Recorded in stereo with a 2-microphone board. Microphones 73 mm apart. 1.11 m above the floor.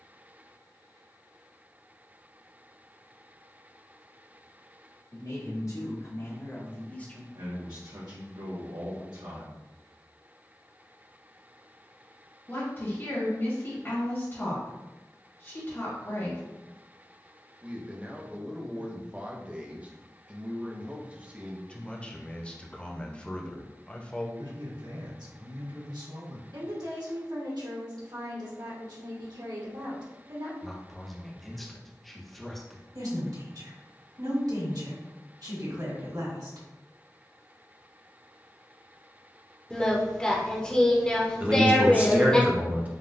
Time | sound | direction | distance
5.1 | a man speaking | 60° left (ahead or behind) | 1.8 m
7.3 | a man speaking | 70° right (ahead or behind) | 1.0 m
12.5 | a woman speaking | 35° left (ahead or behind) | 1.6 m
17.6 | a man speaking | 20° right (ahead or behind) | 0.7 m
21.7 | a man speaking | 15° left (ahead or behind) | 0.6 m
24.4 | a man speaking | 75° right (ahead or behind) | 1.4 m
26.5 | a woman speaking | 75° right (ahead or behind) | 1.5 m
30.6 | a man speaking | centre (ahead or behind) | 0.9 m
33.0 | a woman speaking | 65° right (ahead or behind) | 1.6 m
39.7 | singing | 10° left (ahead or behind) | 0.7 m
41.4 | a man speaking | 25° right (ahead or behind) | 0.8 m